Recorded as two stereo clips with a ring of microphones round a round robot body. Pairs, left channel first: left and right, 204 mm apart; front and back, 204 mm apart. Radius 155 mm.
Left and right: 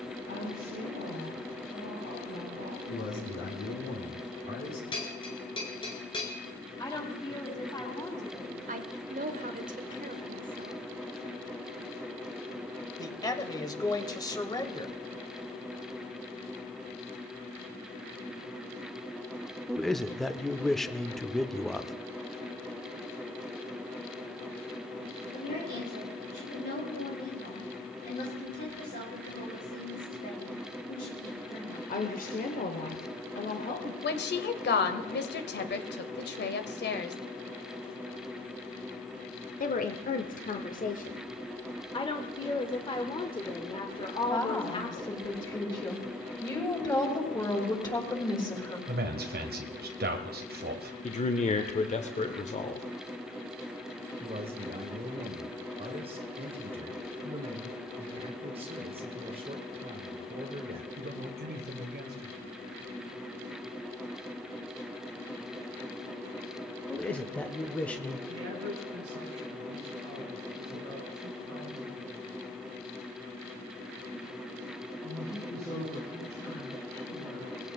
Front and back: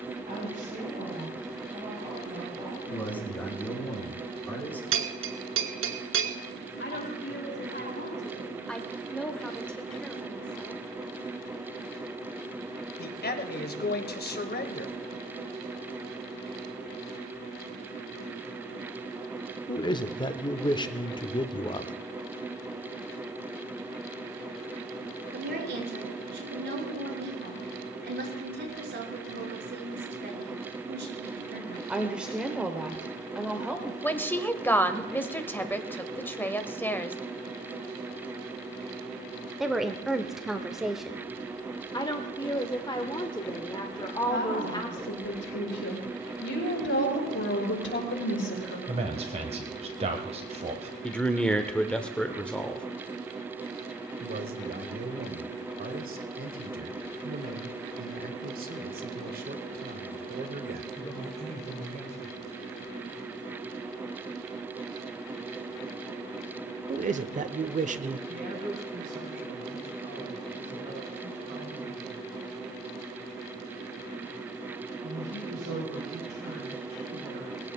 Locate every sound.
0.2 s a woman speaking: 135° left, 9 m; by 2.8 s 125° left, 9 m
2.9 s a man speaking: 80° left, 5.5 m
4.9 s a bell: 165° left, 1.2 m
6.8 s a woman speaking: 20° left, 6 m
8.7 s a woman speaking: 85° right, 1.4 m
13.0 s a man speaking: 20° left, 1.9 m
19.7 s a man speaking: 5° left, 0.8 m
25.3 s a woman speaking: 150° left, 6.5 m
31.9 s a woman speaking: 95° left, 1.4 m
34.0 s a woman speaking: 80° left, 1.5 m
39.6 s a woman speaking: 95° left, 1.0 m
41.9 s a woman speaking: 50° left, 1.1 m
44.3 s a woman speaking: 20° left, 6 m
48.9 s a man speaking: 120° right, 1.5 m
51.0 s a man speaking: 80° left, 1.0 m
54.2 s a man speaking: 150° right, 1.7 m
61.0 s a man speaking: 75° right, 1.9 m
66.9 s a man speaking: 170° left, 1.0 m
68.3 s a man speaking: 125° right, 4 m
75.0 s a woman speaking: 175° right, 9 m